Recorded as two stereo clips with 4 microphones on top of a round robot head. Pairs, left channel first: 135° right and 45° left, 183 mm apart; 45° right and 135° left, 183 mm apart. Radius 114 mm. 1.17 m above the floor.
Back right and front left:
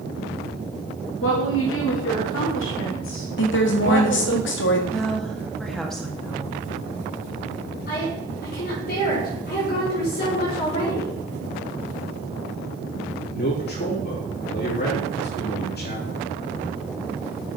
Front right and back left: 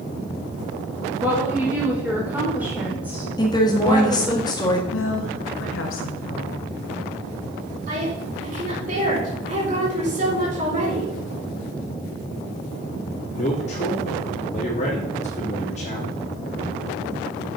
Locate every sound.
1.2 s a woman speaking: 145° right, 4 m
3.4 s a woman speaking: 115° right, 2.5 m
4.9 s a woman speaking: 45° right, 1.8 m
7.9 s a woman speaking: 170° right, 6 m
13.3 s a man speaking: 100° right, 4 m